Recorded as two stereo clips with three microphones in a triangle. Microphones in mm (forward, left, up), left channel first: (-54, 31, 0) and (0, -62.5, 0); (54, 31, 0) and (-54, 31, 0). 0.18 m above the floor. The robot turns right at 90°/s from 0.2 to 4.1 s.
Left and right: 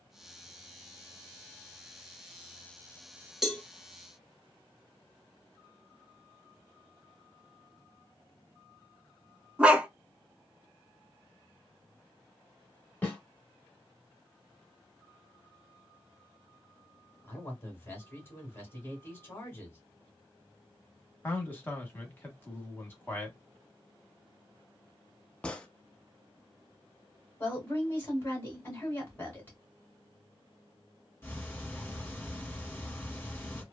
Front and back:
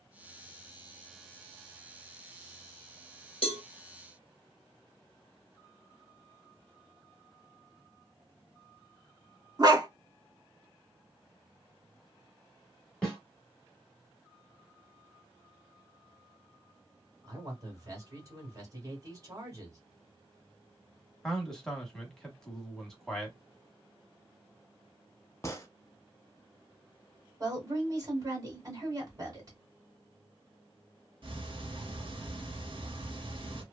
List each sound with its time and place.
3.4 s a cowbell: 25° left, 0.8 m; by 3.6 s 45° left, 0.8 m
9.6 s a dog barking: 140° right, 0.6 m
13.0 s a snare drum: 75° left, 1.3 m
17.2 s a man speaking: 165° left, 1.6 m
21.2 s a man speaking: 80° left, 1.1 m
25.4 s a gunshot: 45° left, 0.6 m
27.4 s a woman speaking: 165° left, 1.8 m
31.2 s ticking: straight behind, 1.2 m